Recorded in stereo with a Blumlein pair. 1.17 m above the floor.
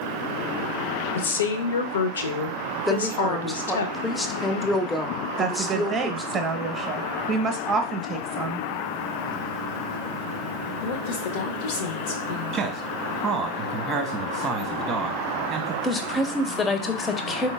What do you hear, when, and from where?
1.1 s a woman speaking: 65° left, 0.7 m
2.9 s a woman speaking: 5° left, 0.5 m
5.4 s a woman speaking: 15° right, 0.8 m
10.8 s a woman speaking: 55° left, 0.6 m
12.5 s a man speaking: 25° right, 0.9 m
15.8 s a woman speaking: 20° left, 0.6 m